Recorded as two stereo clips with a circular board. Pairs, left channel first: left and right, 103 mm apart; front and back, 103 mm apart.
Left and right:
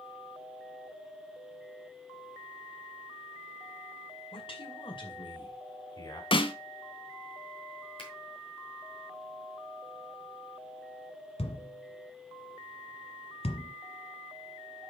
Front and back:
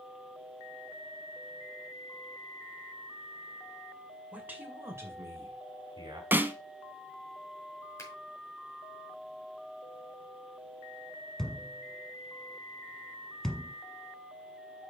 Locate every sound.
4.3 s a man speaking: 105° left, 2 m; by 6.2 s 130° left, 3 m
6.3 s a snare drum: 110° left, 0.8 m
8.0 s a finger snap: 65° left, 5 m
11.4 s a thud: 85° left, 1.2 m